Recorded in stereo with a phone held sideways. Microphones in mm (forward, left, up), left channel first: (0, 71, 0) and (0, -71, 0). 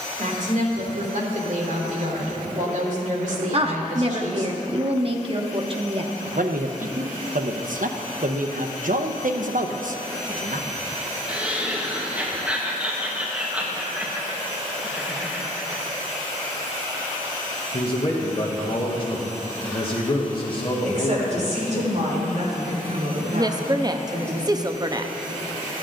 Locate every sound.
0.2 s a woman speaking: 80° right, 3 m
3.5 s a woman speaking: 40° right (ahead or behind), 0.7 m
6.3 s a man speaking: 70° right (ahead or behind), 0.7 m
11.3 s laughter: 10° right (ahead or behind), 1.3 m
17.7 s a man speaking: 40° left (ahead or behind), 1.1 m
20.8 s a woman speaking: 60° right (ahead or behind), 4 m
23.3 s a woman speaking: 30° right (ahead or behind), 0.6 m